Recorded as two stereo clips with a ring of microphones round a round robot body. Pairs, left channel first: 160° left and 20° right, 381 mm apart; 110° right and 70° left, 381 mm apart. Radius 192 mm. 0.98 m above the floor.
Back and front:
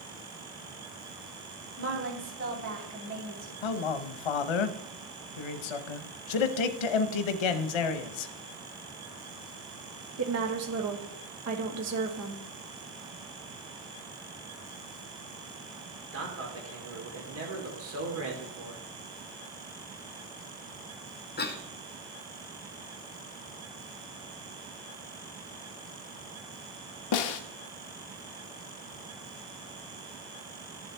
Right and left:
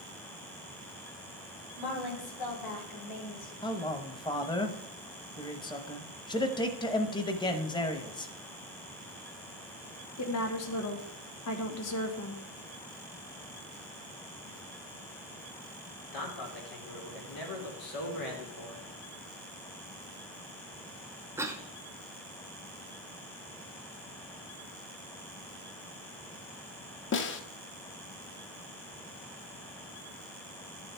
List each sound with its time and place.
1.8 s a woman speaking: 80° right, 3 m
3.6 s a man speaking: 170° left, 0.8 m
10.2 s a woman speaking: 70° right, 1.4 m
16.1 s a man speaking: 80° right, 3 m
21.4 s a cough: 140° left, 0.9 m
27.1 s a snare drum: 175° right, 0.6 m